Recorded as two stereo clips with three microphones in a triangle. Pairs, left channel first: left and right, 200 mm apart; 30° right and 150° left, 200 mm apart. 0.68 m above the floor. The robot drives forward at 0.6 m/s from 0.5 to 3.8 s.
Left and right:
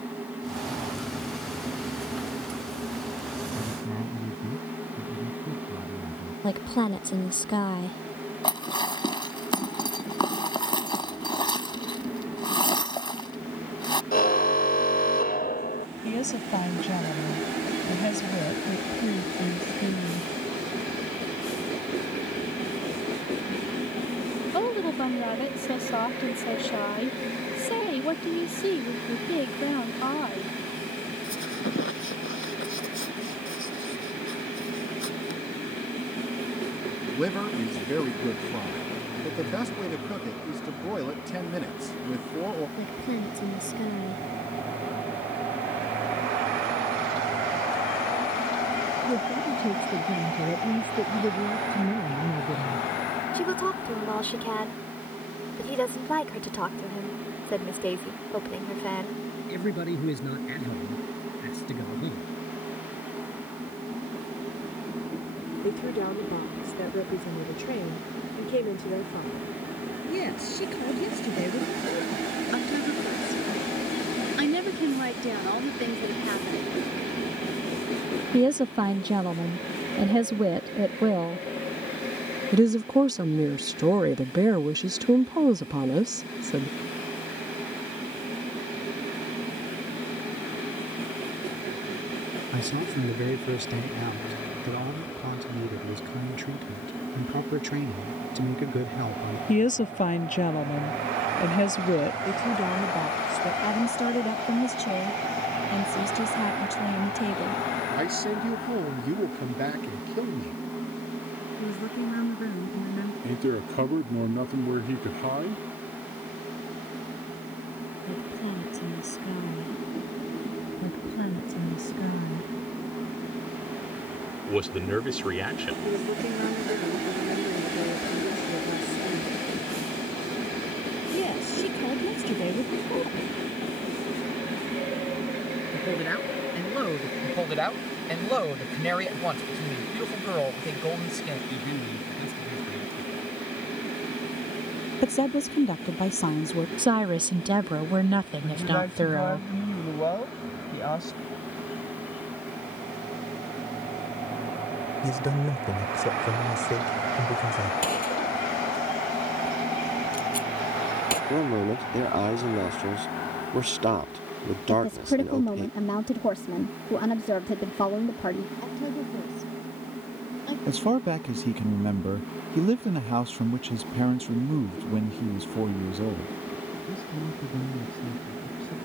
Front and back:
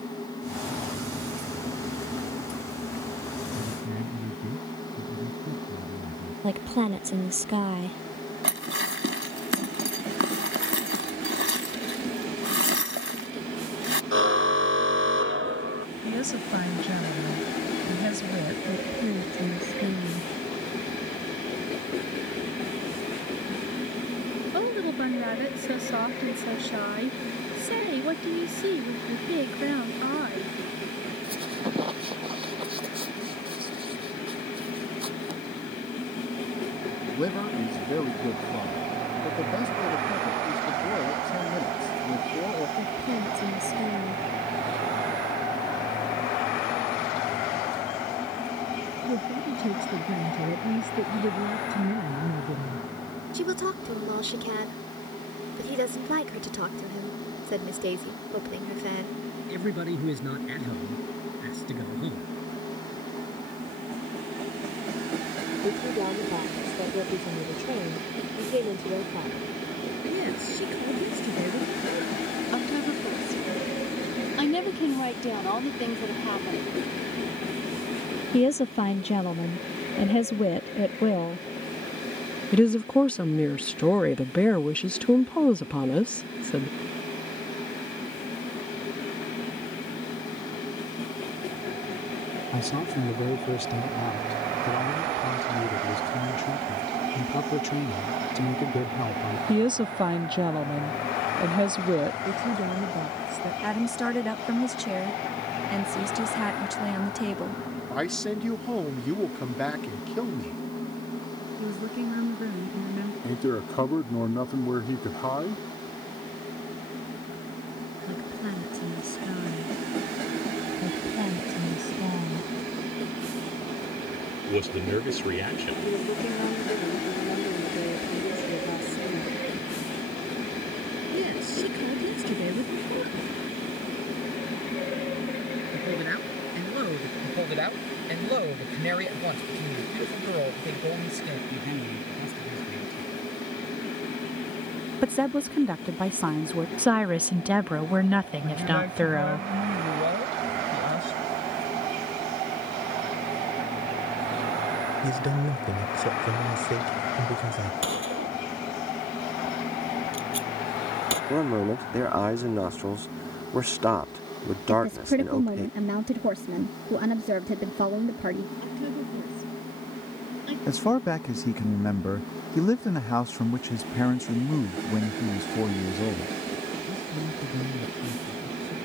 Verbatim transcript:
Like planets in the sky. He is a fine gentleman. He has wit but few things speed. Oh, little bunny rabbit, so soft and so shy. Say, what do you see with your big round eye? Liver is very good fried, but the best way to cook it is to boil it ten minutes with four or five planets in the sky. Your father takes for granted at least that you would like to know Nobody. She will talk to him all she can, but he doesn't like her to talk to him, said Miss Daisy, opening her fan. Everybody who is not at home has to go home. They threw down the box that represented a train and came into their car. Yes, she called yesterday with October first. I never can write down all the things that have happened. He is a fine gentleman and has wit at will. It is of course a mere story the bear wishes to impose upon us, said I saw from the very first day out that all that Pont needed was kind treatment and proper training to make a good help on. He is a fine gentleman and has wit. They threw down the box. That Adam started up from his chair and seized his hat which lay on the table. If I send you home, you will come back and kill me. He was looking around the room and remembered. Ain't there a cupboard nor nothing where he could hide? Like planets in the sky. Like planets in the sky. Was the nervous reaction? He was looking around the room and remembering the day upon which he had last seen her. Yes, she called yesterday with the phone. He pulled it out and lo, he pulled it out and lo, the canary at once became a beautiful girl with a golden skin. But Zeb was conducted by signs where Cyrus and Deborah were nothing if not like thorough. To the world? He asked. He's done nothing except for my sake and because I... For a moment, their eyes and nostrils were stopped with darkness. At this critical and moment, a mounted horseman, who unobserved had been following the party. October first. As far back as he can remember, he lived in a house from which his parents removed when he was four years old.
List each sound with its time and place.
3.5 s a man speaking: 175° right
6.4 s a woman speaking: 130° left
8.4 s dishes clattering: 155° left
14.1 s a car horn: 135° left
16.0 s a woman speaking: 140° left
18.7 s a woman speaking: 110° left
24.5 s a woman speaking: 150° left
31.2 s a squeak: 85° left
37.1 s a man speaking: straight ahead
42.8 s a woman speaking: 110° left
49.1 s a woman speaking: 170° left
53.3 s a woman speaking: 170° left
59.5 s a man speaking: 125° left
65.6 s a woman speaking: 100° left
70.1 s a woman speaking: 125° left
72.5 s a woman speaking: 85° right
78.3 s a woman speaking: 40° right
82.5 s a woman speaking: 100° right
92.5 s a man speaking: 85° right
99.5 s a woman speaking: 100° left
102.2 s a woman speaking: straight behind
103.6 s a woman speaking: 60° left
107.9 s a man speaking: 115° right
111.6 s a woman speaking: 110° left
113.2 s a man speaking: 95° right
118.1 s a woman speaking: 145° left
120.8 s a woman speaking: 100° left
124.5 s a man speaking: 175° right
125.8 s a woman speaking: 70° right
131.1 s a woman speaking: 150° left
135.7 s a man speaking: 175° left
137.2 s a man speaking: straight behind
141.5 s a man speaking: 105° left
145.0 s a woman speaking: 75° left
146.8 s a woman speaking: 130° right
148.4 s a woman speaking: 160° left
155.0 s a man speaking: 165° left
157.8 s a gunshot: 135° left
161.3 s a man speaking: 135° right
164.7 s a woman speaking: 150° left
168.6 s a woman speaking: 160° left
170.7 s a man speaking: 90° right
176.9 s a man speaking: 175° left